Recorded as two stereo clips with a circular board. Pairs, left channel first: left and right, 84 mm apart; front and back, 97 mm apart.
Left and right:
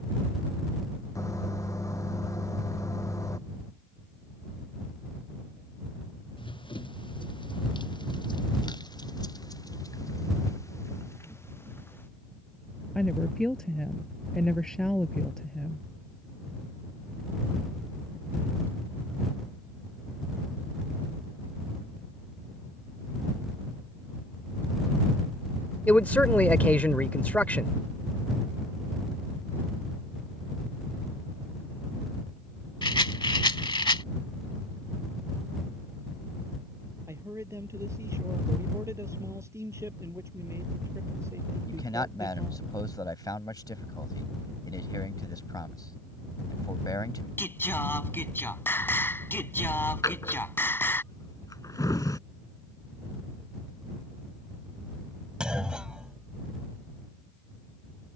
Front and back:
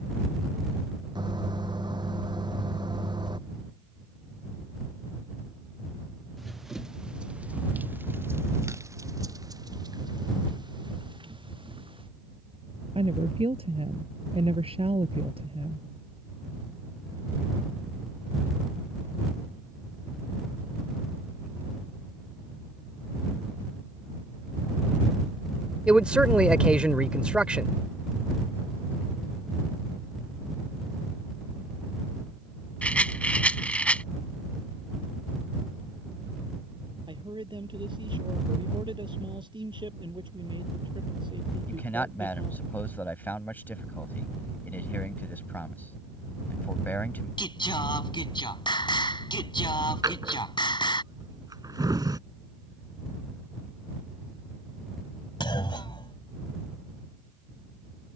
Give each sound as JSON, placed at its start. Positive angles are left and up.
{"t": 1.1, "sound": "a microwave", "azimuth_deg": 140}
{"t": 6.4, "sound": "running footsteps", "azimuth_deg": 90}
{"t": 12.9, "sound": "a woman speaking", "azimuth_deg": 175}
{"t": 25.9, "sound": "a man speaking", "azimuth_deg": 120}
{"t": 32.8, "sound": "a rattle", "azimuth_deg": 75}
{"t": 37.1, "sound": "a man speaking", "azimuth_deg": -145}
{"t": 41.7, "sound": "a man speaking", "azimuth_deg": 70}
{"t": 47.4, "sound": "singing", "azimuth_deg": 30}
{"t": 50.0, "sound": "a drawer", "azimuth_deg": 135}
{"t": 55.4, "sound": "a clunk", "azimuth_deg": -15}